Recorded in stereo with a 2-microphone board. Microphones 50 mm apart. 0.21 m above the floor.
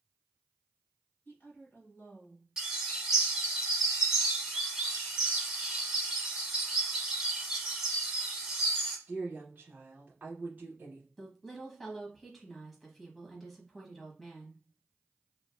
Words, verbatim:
He uttered a low, "Dear young child, I would do anything." The little fellow patronized the feeble and disappointed old man.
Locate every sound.
1.2 s a woman speaking: 35° left (ahead or behind), 1.6 m
2.6 s a bird: 10° right (ahead or behind), 0.9 m
9.1 s a woman speaking: 30° right (ahead or behind), 1.1 m
11.2 s a woman speaking: centre (ahead or behind), 1.0 m